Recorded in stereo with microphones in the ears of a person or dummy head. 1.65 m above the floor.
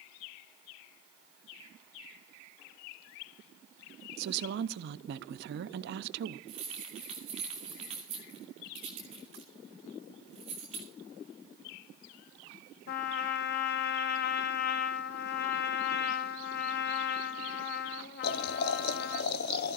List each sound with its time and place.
4.2 s a woman speaking: 55° right (ahead or behind), 0.7 m
6.5 s keys jangling: 35° right (ahead or behind), 2.5 m
12.9 s a trumpet: 55° left (ahead or behind), 0.9 m
18.2 s boiling: 55° left (ahead or behind), 0.9 m